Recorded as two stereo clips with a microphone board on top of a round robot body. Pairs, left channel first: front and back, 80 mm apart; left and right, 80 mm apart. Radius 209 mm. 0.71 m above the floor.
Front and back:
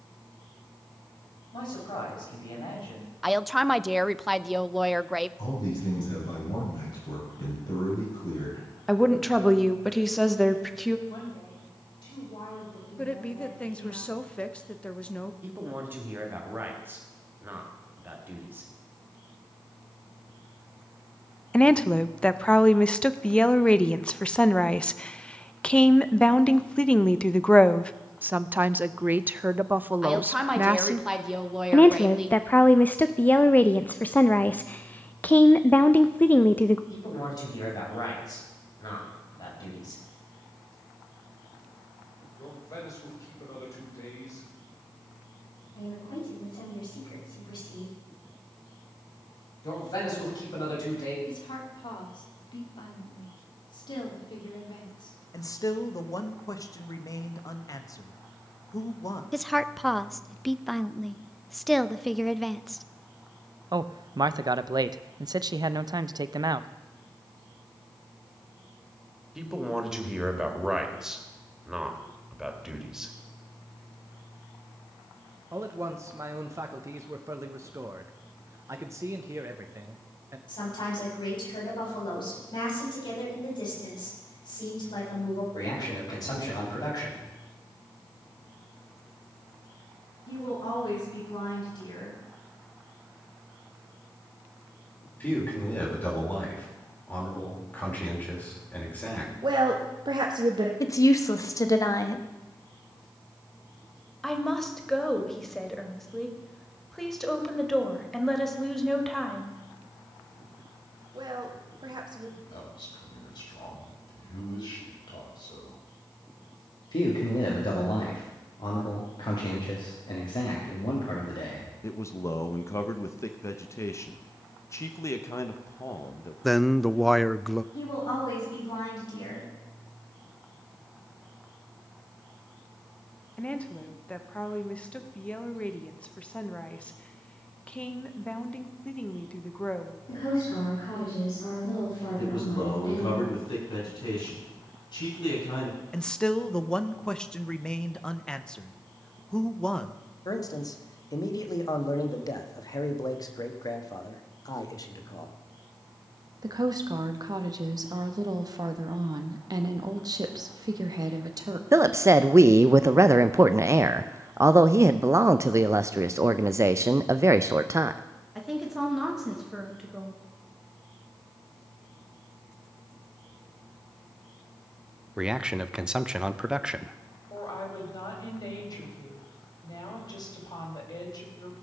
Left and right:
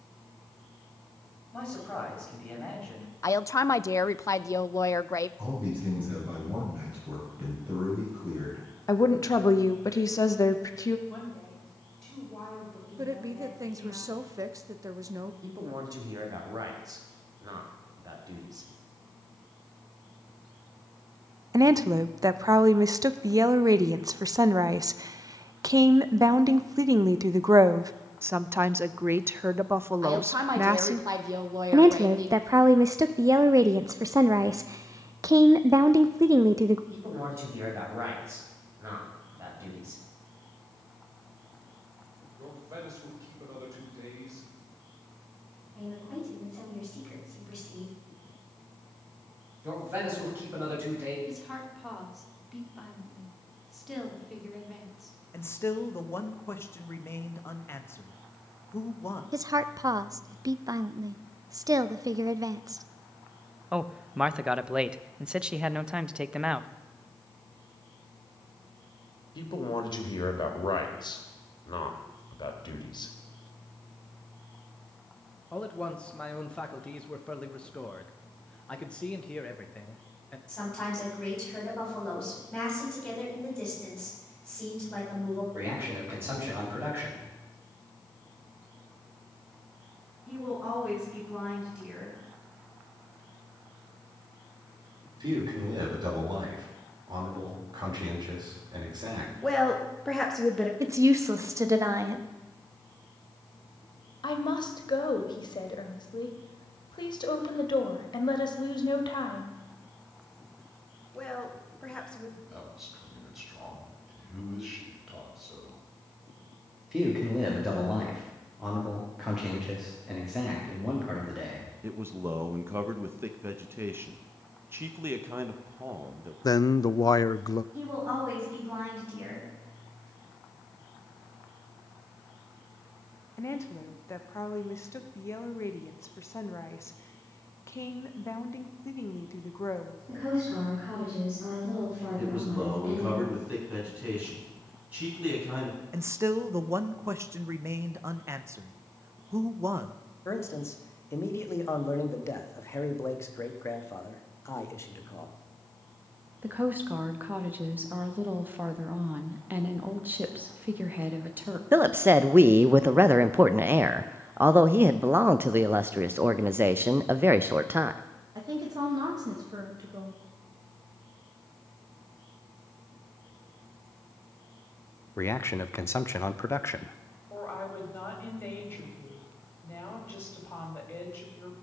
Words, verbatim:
My surprise can be imagined. I'll try, my dear, replied the old lawyer, grave. All these things have by one night's work been thoroughly cleared. I wouldn't trouble you, but he says they're peculiar. One day, two wild Could it be that things were so fixed that there was no... People want to hear about rights, not about duties. An antelope that proudly mistook the yellow radiance for sunrise came bounding fleetingly through the grove. Sometimes a great herd of buffaloes, massive... An antelope that proudly mistook the yellow radiance for sunrise came bounding fleetingly through the... People want to hear about rights, not about duties. Your fence will keep another two days. I am acquainted with some of your secrets, you perceive. Your Venice will keep another two days. His heart paused, beat violently. Still the figure advanced. And still the one question remained unanswered. Who won? His heart paused, beat violently. Still the figure advanced. Oh, Martha got up late and said she had no time to take them out. People wanted to hear about rights, not about duties. All at once, my own faculties were fully restored. I could see and hear everything. And sometimes a great herd of buffaloes, massing together in the distance, seemed like a movable reaction of consumption on production. You will always be blind, dear. Few can live a double life, honorable, conscientious, and exact. Well, perhaps you would better... It's useless to deny it. I must go, he said earnestly. Please to open the door, and let us lose no time. Well, perhaps you would... That was clear and strong. Who is she taught so? Few can live a double life, honorable, conscientious, and exact in one part of the day. It was low and covered with thick vegetation, chiefly a kind of palm that... Then the wire glowed. He will always be blind, dear. An antelope that proudly mistook the yellow radiance for sunrise came bounding fleetingly through the grove. The coast farm cottages are a little farther. It was low and covered with thick vegetation, chiefly a kind of... And still the one question remained unanswered. Who won? For instance, immediately on learning the death of Harry Blake's great-grandfather, I issued a call. The Coast Guard cottages are a little farther on, and an old ship's figurehead of a Turk. Philip said we with a rather important air, although he had belonged to the illustrious organization a very short time. I think it's all nonsense for him to go. Reaction of consumption on production. Or I would not endanger you, now just upon the edge of your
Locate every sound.
1.5 s a man speaking: 10° left, 6.5 m
3.2 s a woman speaking: 90° left, 0.6 m
5.4 s a man speaking: 20° right, 5.5 m
8.9 s a woman speaking: 90° left, 1.0 m
11.1 s a woman speaking: 5° left, 3.5 m
13.0 s a woman speaking: 70° right, 0.9 m
15.4 s a man speaking: 120° right, 2.5 m
21.5 s a woman speaking: 75° right, 0.7 m
28.2 s a woman speaking: 130° right, 0.6 m
30.0 s a woman speaking: 100° right, 1.2 m
31.7 s a woman speaking: 65° right, 0.5 m
36.9 s a man speaking: 35° right, 4 m
42.4 s a man speaking: 45° right, 4 m
45.8 s a woman speaking: straight ahead, 7.5 m
49.6 s a man speaking: 30° right, 5.5 m
51.3 s a woman speaking: straight ahead, 2.5 m
55.3 s a man speaking: 35° left, 1.2 m
59.3 s a woman speaking: 90° right, 0.7 m
63.7 s a man speaking: 165° right, 0.6 m
69.3 s a man speaking: 95° left, 1.9 m
75.5 s a man speaking: 160° left, 1.1 m
80.5 s a woman speaking: 5° left, 7 m
85.5 s a man speaking: 30° right, 5.5 m
90.3 s a woman speaking: 10° right, 7.5 m
95.2 s a man speaking: 65° right, 3.5 m
99.4 s a woman speaking: 175° left, 1.2 m
100.8 s a woman speaking: 45° right, 1.1 m
104.2 s a woman speaking: 85° left, 1.9 m
111.1 s a woman speaking: 165° left, 2 m
112.5 s a man speaking: 5° right, 5.5 m
116.9 s a man speaking: 5° right, 2 m
121.8 s a man speaking: 40° right, 1.0 m
126.4 s a man speaking: 90° left, 0.5 m
127.7 s a woman speaking: 30° right, 5.5 m
133.4 s a woman speaking: 65° left, 1.2 m
140.1 s a woman speaking: 20° right, 8 m
142.2 s a man speaking: 20° right, 5.5 m
145.9 s a man speaking: 75° right, 0.9 m
150.2 s a man speaking: 35° left, 1.3 m
156.4 s a woman speaking: 155° right, 1.3 m
161.7 s a woman speaking: 140° right, 0.6 m
168.3 s a woman speaking: 95° right, 1.6 m
175.2 s a man speaking: 110° left, 0.8 m
177.3 s a woman speaking: 25° left, 3.5 m